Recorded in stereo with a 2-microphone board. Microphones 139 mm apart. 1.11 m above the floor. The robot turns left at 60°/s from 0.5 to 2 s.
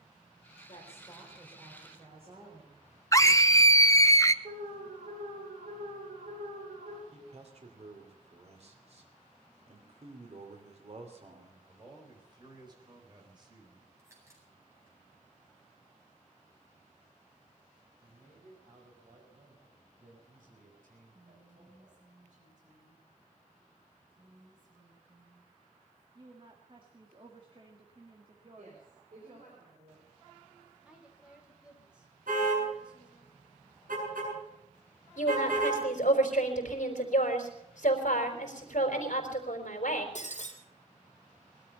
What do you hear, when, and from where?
0.7 s a woman speaking: 35° left, 4 m; by 2.8 s 45° right, 4 m
3.1 s a scream: 25° left (ahead or behind), 0.8 m
4.4 s an alarm: 65° right (ahead or behind), 4.5 m
7.1 s a man speaking: 50° right (ahead or behind), 3 m
11.7 s a man speaking: 35° right (ahead or behind), 4 m
14.0 s a crack: 20° right (ahead or behind), 5.5 m
18.0 s a man speaking: 70° right (ahead or behind), 6 m
21.1 s a woman speaking: 70° right (ahead or behind), 8 m
26.1 s a woman speaking: 40° right (ahead or behind), 2.0 m
28.6 s a woman speaking: 75° right (ahead or behind), 5 m
30.9 s a woman speaking: 5° right (ahead or behind), 4 m
32.3 s a car horn: 85° right, 8.5 m
35.2 s a woman speaking: 60° left (ahead or behind), 4 m
40.1 s breaking glass: 55° left (ahead or behind), 1.9 m